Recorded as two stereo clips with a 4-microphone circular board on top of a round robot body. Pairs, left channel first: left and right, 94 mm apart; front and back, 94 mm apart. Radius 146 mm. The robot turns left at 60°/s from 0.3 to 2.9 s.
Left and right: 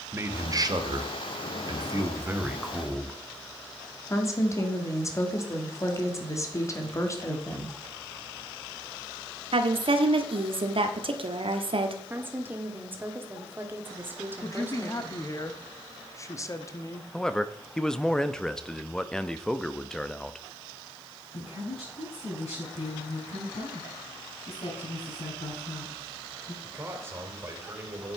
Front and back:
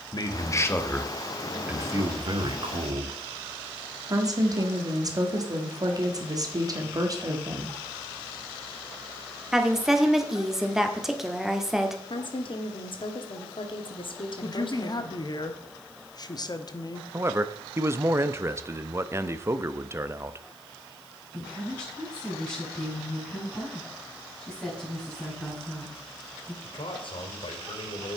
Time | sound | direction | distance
0.1 | a man speaking | 35° right | 1.5 m
4.1 | a woman speaking | 140° left | 2 m
9.5 | a woman speaking | 95° right | 1.6 m
12.1 | a woman speaking | 25° right | 1.8 m
14.4 | a man speaking | 35° left | 1.2 m
17.1 | a man speaking | 165° left | 0.8 m
21.3 | a woman speaking | 80° left | 7 m
26.6 | a man speaking | 30° right | 2.5 m